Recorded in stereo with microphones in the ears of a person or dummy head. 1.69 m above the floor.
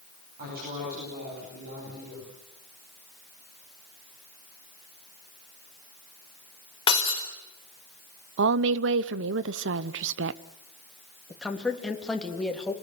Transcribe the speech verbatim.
actualizing that in my view. All made way for me with a silent respect. The comfort and plenty we had hoped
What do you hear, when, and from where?
0.4 s a woman speaking: 50° right (ahead or behind), 10 m
6.9 s breaking glass: 35° left (ahead or behind), 4 m
8.4 s a woman speaking: 75° right (ahead or behind), 0.8 m
11.3 s a woman speaking: 5° left (ahead or behind), 3 m